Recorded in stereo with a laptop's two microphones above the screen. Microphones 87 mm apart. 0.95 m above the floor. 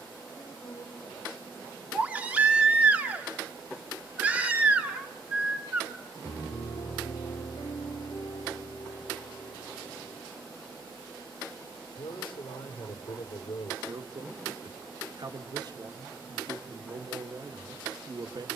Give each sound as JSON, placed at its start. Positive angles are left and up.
{"t": 0.3, "sound": "a woman speaking", "side_deg": 25, "distance_m": 4.5}
{"t": 1.9, "sound": "a baby crying", "side_deg": -15, "distance_m": 1.3}
{"t": 6.2, "sound": "a piano", "side_deg": 55, "distance_m": 5.0}
{"t": 12.0, "sound": "a man speaking", "side_deg": 70, "distance_m": 3.0}
{"t": 13.9, "sound": "a man speaking", "side_deg": -55, "distance_m": 1.6}